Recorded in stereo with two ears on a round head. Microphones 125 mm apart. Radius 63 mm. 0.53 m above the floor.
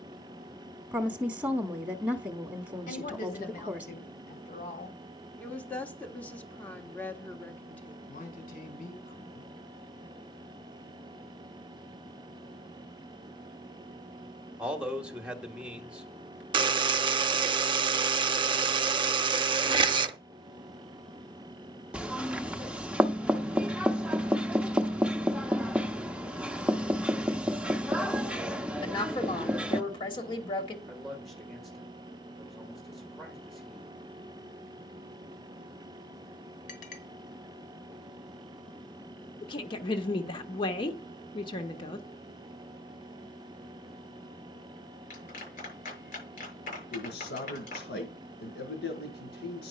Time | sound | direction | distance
0.9 | a woman speaking | 15° right (ahead or behind) | 0.9 m
2.9 | a woman speaking | 60° left (ahead or behind) | 2 m
5.4 | a woman speaking | 10° left (ahead or behind) | 1.5 m
8.1 | a man speaking | 70° left (ahead or behind) | 5 m
14.6 | a man speaking | 10° right (ahead or behind) | 1.4 m
16.5 | a buzzer | 35° right (ahead or behind) | 0.6 m
21.9 | knocking | 10° right (ahead or behind) | 0.7 m
28.8 | a woman speaking | 35° left (ahead or behind) | 1.5 m
30.9 | a man speaking | centre (ahead or behind) | 1.9 m
36.7 | a clink | 65° left (ahead or behind) | 2.5 m
39.4 | a woman speaking | 35° left (ahead or behind) | 1.0 m
45.1 | a clap | 60° left (ahead or behind) | 7 m
46.9 | a man speaking | 85° left | 7 m